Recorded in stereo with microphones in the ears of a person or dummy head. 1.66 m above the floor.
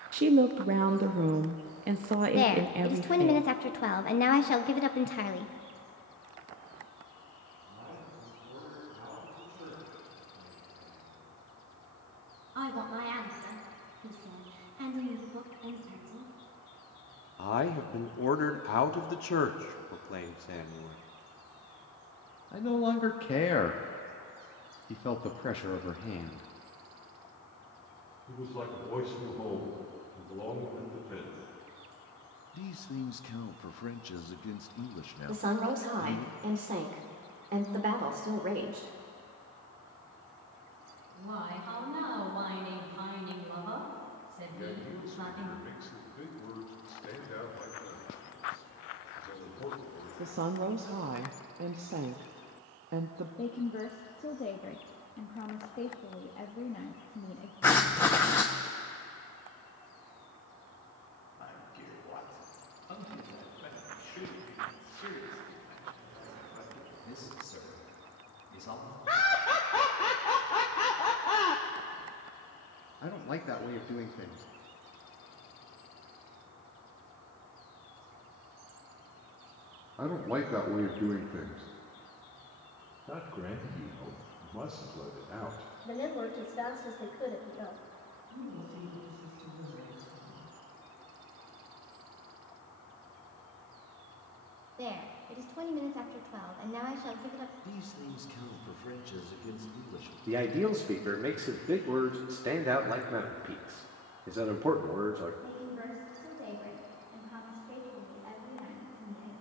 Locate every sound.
0.1 s a woman speaking: 45° right (ahead or behind), 0.7 m
2.4 s a woman speaking: 40° left (ahead or behind), 0.7 m
7.6 s a man speaking: 55° right (ahead or behind), 7 m
12.6 s a woman speaking: 60° right (ahead or behind), 2.5 m
17.4 s a man speaking: 50° left (ahead or behind), 0.9 m
22.5 s a man speaking: 30° left (ahead or behind), 0.7 m
28.3 s a man speaking: 15° left (ahead or behind), 4.5 m
32.5 s a man speaking: 70° left (ahead or behind), 0.6 m
35.3 s a woman speaking: 35° right (ahead or behind), 1.5 m
41.1 s a woman speaking: 80° right, 5 m
44.5 s a man speaking: 55° left (ahead or behind), 2.5 m
50.2 s a woman speaking: 50° right (ahead or behind), 0.6 m
53.4 s a woman speaking: 35° left (ahead or behind), 0.7 m
57.6 s writing: 15° left (ahead or behind), 0.9 m
61.4 s a man speaking: 60° left (ahead or behind), 4 m
67.0 s a man speaking: 75° left (ahead or behind), 6 m
69.1 s laughter: 25° left (ahead or behind), 0.7 m
73.0 s a man speaking: 60° left (ahead or behind), 0.9 m
80.0 s a man speaking: 10° right (ahead or behind), 1.0 m
83.1 s a man speaking: 5° right (ahead or behind), 1.3 m
85.8 s a woman speaking: 15° left (ahead or behind), 1.9 m
88.3 s a woman speaking: 75° right (ahead or behind), 6 m
94.8 s a woman speaking: 20° right (ahead or behind), 1.7 m
97.6 s a man speaking: 80° left, 1.8 m
100.3 s a man speaking: 15° right (ahead or behind), 1.2 m
105.4 s a woman speaking: 10° right (ahead or behind), 6 m